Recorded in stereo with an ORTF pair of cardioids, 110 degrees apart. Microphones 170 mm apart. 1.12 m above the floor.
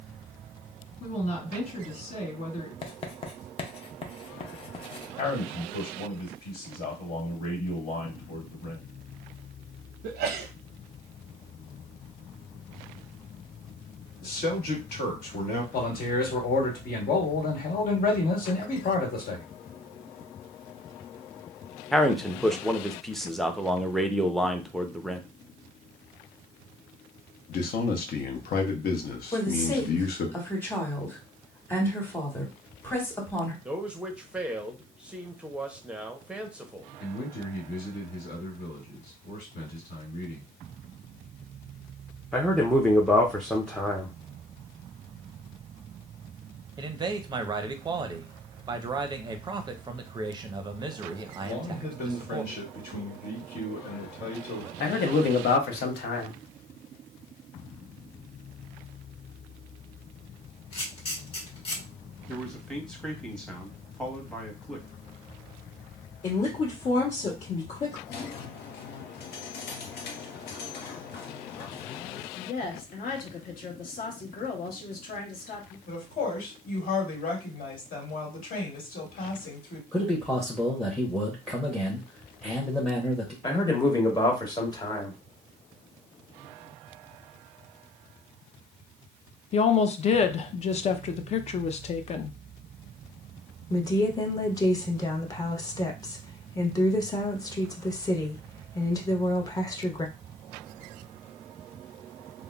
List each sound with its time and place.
1.0 s a woman speaking: 60° left, 1.8 m
2.8 s writing: 35° left, 0.6 m
5.2 s a man speaking: 55° left, 1.6 m
10.0 s a sneeze: 70° right, 0.5 m
14.2 s a man speaking: 60° left, 1.4 m
15.7 s a man speaking: 55° left, 1.5 m
21.9 s a man speaking: straight ahead, 0.5 m
27.5 s a man speaking: 65° left, 0.8 m
29.3 s a woman speaking: 10° left, 1.4 m
33.6 s a man speaking: 5° right, 0.7 m
37.0 s a man speaking: 60° left, 1.7 m
42.3 s a man speaking: 5° left, 0.5 m
46.8 s a man speaking: 25° right, 0.6 m
51.4 s a man speaking: 65° left, 1.3 m
54.8 s a man speaking: 70° left, 0.9 m
60.7 s a camera shutter: 35° left, 1.3 m
62.3 s a man speaking: 5° left, 1.1 m
66.2 s a woman speaking: 50° left, 1.2 m
68.1 s a squeak: 70° left, 0.7 m
72.4 s a woman speaking: 55° left, 1.2 m
75.9 s a woman speaking: 55° left, 1.7 m
79.9 s a man speaking: 5° left, 0.8 m
83.4 s a man speaking: 25° left, 1.2 m
89.5 s a woman speaking: 40° left, 0.5 m
93.7 s a woman speaking: 20° left, 0.9 m